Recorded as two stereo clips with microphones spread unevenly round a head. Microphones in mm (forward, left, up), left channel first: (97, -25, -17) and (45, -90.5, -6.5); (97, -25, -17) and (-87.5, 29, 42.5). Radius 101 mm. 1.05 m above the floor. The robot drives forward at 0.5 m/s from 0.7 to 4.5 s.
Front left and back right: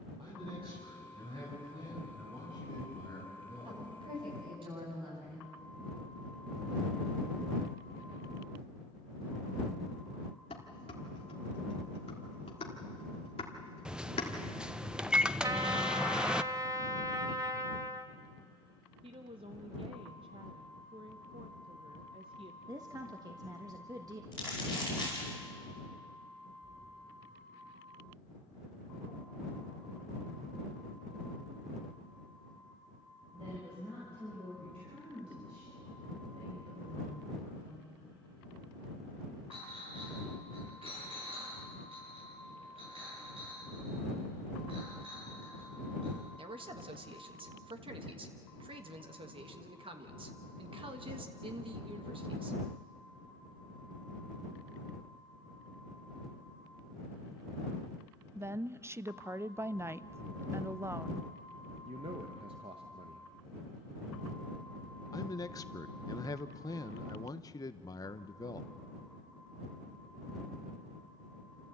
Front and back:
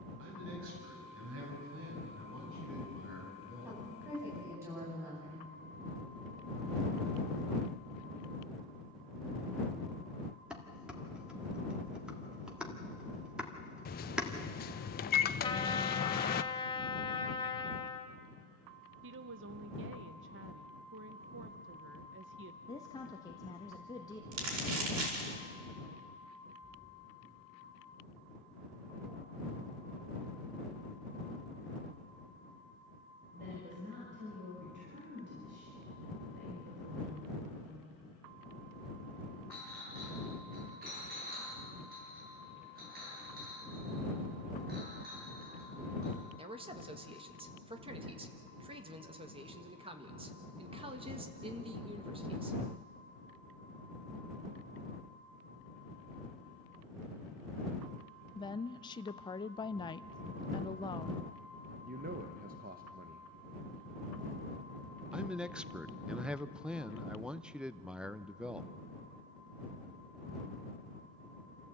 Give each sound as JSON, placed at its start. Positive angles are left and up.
{"t": 0.2, "sound": "a man speaking", "azimuth_deg": -175, "distance_m": 7.0}
{"t": 3.6, "sound": "a woman speaking", "azimuth_deg": -115, "distance_m": 9.0}
{"t": 10.5, "sound": "dishes clattering", "azimuth_deg": 80, "distance_m": 1.6}
{"t": 13.8, "sound": "a microwave", "azimuth_deg": -45, "distance_m": 0.7}
{"t": 15.4, "sound": "a trumpet", "azimuth_deg": -90, "distance_m": 1.7}
{"t": 19.0, "sound": "a woman speaking", "azimuth_deg": -160, "distance_m": 0.6}
{"t": 22.7, "sound": "a woman speaking", "azimuth_deg": -85, "distance_m": 1.4}
{"t": 24.3, "sound": "crumpling", "azimuth_deg": 150, "distance_m": 5.0}
{"t": 26.6, "sound": "a splash", "azimuth_deg": -150, "distance_m": 9.0}
{"t": 33.3, "sound": "a woman speaking", "azimuth_deg": -160, "distance_m": 5.5}
{"t": 39.5, "sound": "a clink", "azimuth_deg": -155, "distance_m": 7.0}
{"t": 46.4, "sound": "a man speaking", "azimuth_deg": -125, "distance_m": 1.6}
{"t": 58.4, "sound": "a woman speaking", "azimuth_deg": -65, "distance_m": 0.6}
{"t": 61.9, "sound": "a man speaking", "azimuth_deg": -145, "distance_m": 0.9}
{"t": 65.1, "sound": "a man speaking", "azimuth_deg": 65, "distance_m": 0.5}